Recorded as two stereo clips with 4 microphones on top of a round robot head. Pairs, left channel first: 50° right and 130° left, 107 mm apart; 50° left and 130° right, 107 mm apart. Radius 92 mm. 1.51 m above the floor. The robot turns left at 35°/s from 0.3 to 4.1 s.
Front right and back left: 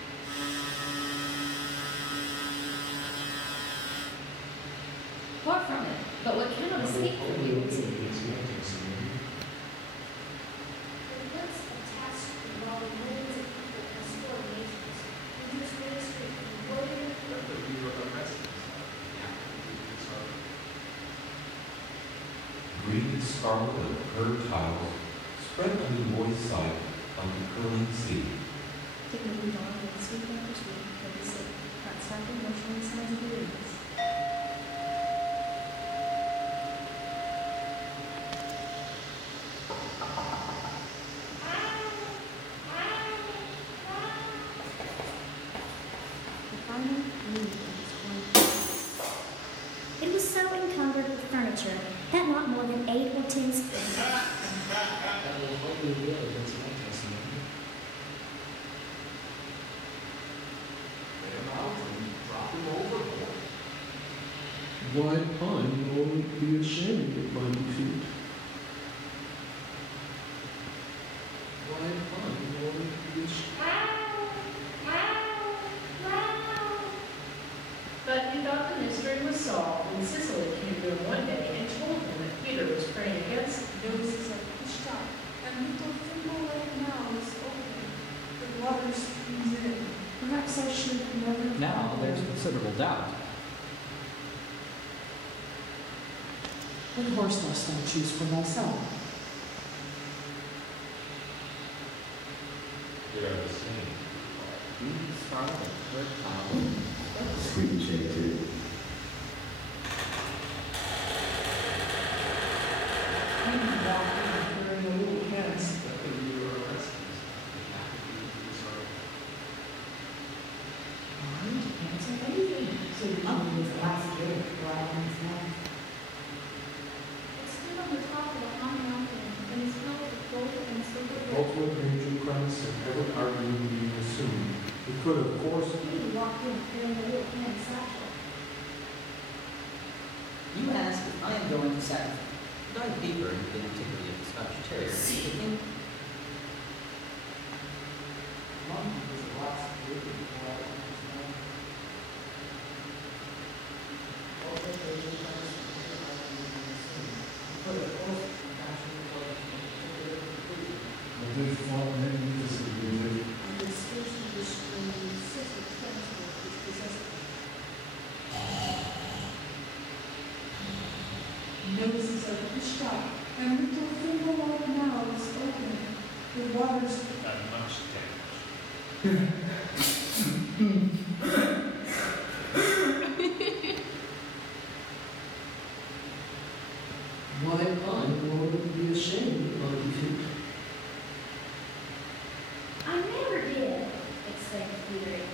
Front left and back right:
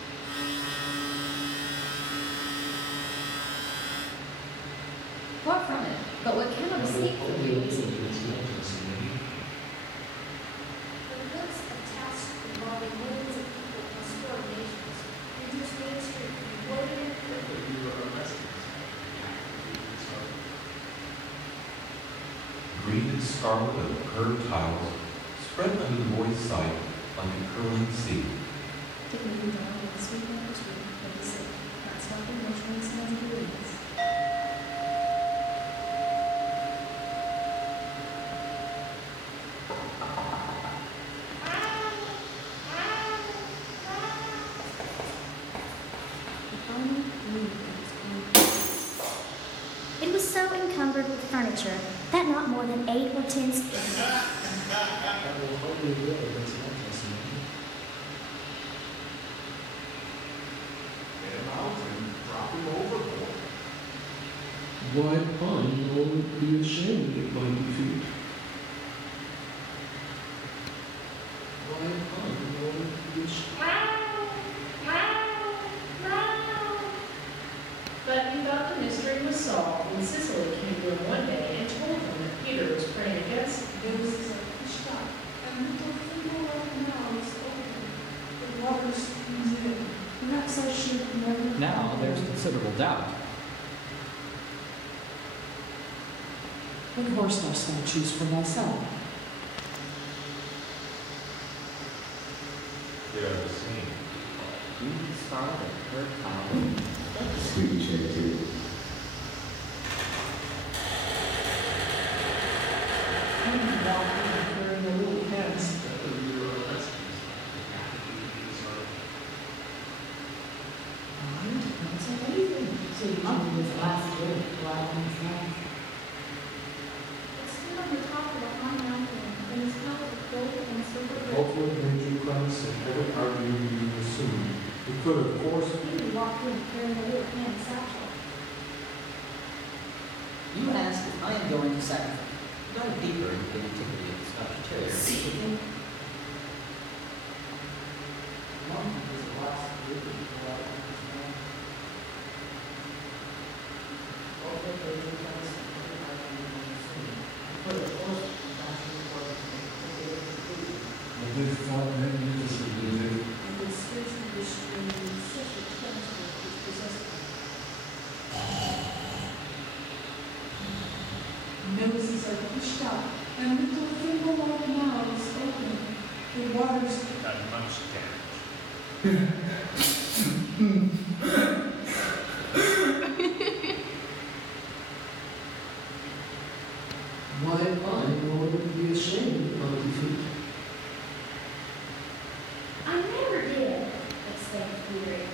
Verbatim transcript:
Far from it, but what cannot escape from you is green and scarlet of the curved tiles spread under the boy's sight like a curling sea. Take a look down at the sweet water street, like you said, not stopping or showing signs of weariness. It was so encumbered with furniture that not more than eight or ten square. That will hardly will against my testimony. Get him out and drop him overboard. Why, Pine will be ashamed of my defeat. Why, Pine will be ashamed. But he thought the mystery was solved when Cicely came to him one day and told him that Peter was praying against him. There was a pushback, and little finger-like mouths open. The water streams in. Perhaps I should never. Now there's considerable doubt. What horse dost thou choose for thyself? They are the same. Green, scarlet, curved flower. Sweet shade too. I'm wearing a little pants that the reader are rescues. Alright, that's amazing. So you come with this last year, while on his hands. It stood on the top of a high mountain, and is covered with gold and silver. Ultimate major Christ and every argument being assumed. He could, of course. He walked in carrying a little hand satchel. You ask if I am going to sacrifice. Going deeper into the antiquity of the Scottish Terrier. See? Monkey was the last group of people out of his hand. Ultimate major Christ and every argument being assumed. He could, of course, naturally for the particular conclusion. But this far magnificently lived. And the scarcely displayed such a transport which possessed him. Noses are pushed out, and little finger-like mouths open. The waters done much damage. Why am I going to be ashamed of my defeat? I never did, exclaimed Peter.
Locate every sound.
5.5 s a woman speaking: 5° right, 0.8 m
6.8 s a man speaking: 70° left, 1.3 m
11.1 s a woman speaking: 35° right, 1.8 m
17.3 s a man speaking: 25° left, 2.5 m
22.7 s a man speaking: 35° right, 3 m
29.1 s a woman speaking: 50° left, 0.7 m
34.0 s a clink: 70° right, 1.5 m
39.7 s knocking: 5° left, 1.2 m
41.3 s a cat meowing: 60° right, 0.9 m
44.6 s writing: 60° right, 0.8 m
46.5 s a woman speaking: 35° left, 0.5 m
48.3 s breaking glass: 100° right, 1.0 m
50.0 s a woman speaking: 140° left, 0.7 m
53.7 s laughter: 160° right, 3 m
55.2 s a man speaking: 165° left, 1.5 m
61.2 s a man speaking: 120° left, 1.2 m
64.8 s a woman speaking: 145° right, 0.6 m
71.5 s a woman speaking: 85° left, 1.2 m
73.5 s a cat meowing: 140° left, 2 m
78.1 s a woman speaking: 150° right, 2.5 m
83.7 s a woman speaking: 40° left, 2.5 m
90.2 s a woman speaking: 40° left, 0.8 m
91.6 s a man speaking: 100° right, 0.6 m
97.0 s a woman speaking: 170° right, 1.1 m
103.1 s a man speaking: 170° left, 3 m
104.7 s a man speaking: 170° left, 0.6 m
106.5 s a squeak: 135° right, 3 m
113.4 s a woman speaking: 70° right, 2 m
115.8 s a man speaking: 85° right, 1.7 m
121.2 s a woman speaking: 130° right, 2.5 m
123.2 s a woman speaking: 150° left, 1.8 m
127.4 s a woman speaking: 105° left, 1.8 m
131.1 s a man speaking: 10° left, 1.4 m
135.8 s a woman speaking: 145° left, 0.9 m
140.5 s a man speaking: 85° right, 1.4 m
142.7 s a man speaking: 140° right, 1.2 m
144.6 s whispering: 55° right, 0.9 m
148.6 s a woman speaking: 140° right, 3.5 m
154.3 s a man speaking: 75° right, 2.5 m
161.2 s a man speaking: 170° left, 2.5 m
163.4 s a woman speaking: 140° right, 2.5 m
168.2 s snoring: 80° right, 2.5 m
171.6 s a woman speaking: straight behind, 3 m
177.1 s a man speaking: 70° right, 1.6 m
179.0 s crying: 100° right, 1.7 m
183.0 s laughter: 30° right, 0.7 m
187.3 s a woman speaking: 75° right, 3.5 m
192.8 s a woman speaking: 120° right, 1.2 m